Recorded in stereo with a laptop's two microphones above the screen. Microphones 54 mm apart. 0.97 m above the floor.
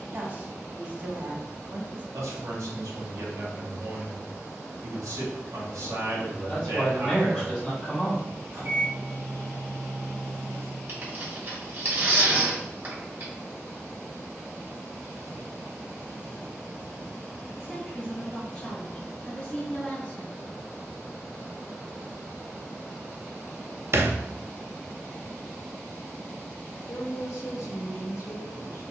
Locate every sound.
0.1 s a woman speaking: 40° right (ahead or behind), 2.5 m
2.1 s a man speaking: 75° right (ahead or behind), 1.5 m
6.5 s a man speaking: centre (ahead or behind), 1.7 m
8.5 s a microwave: 50° right (ahead or behind), 1.5 m
10.9 s tearing paper: 35° right (ahead or behind), 1.8 m
17.5 s a woman speaking: 15° left (ahead or behind), 1.8 m
23.9 s a thud: 50° right (ahead or behind), 0.5 m
26.9 s a woman speaking: 75° left (ahead or behind), 1.4 m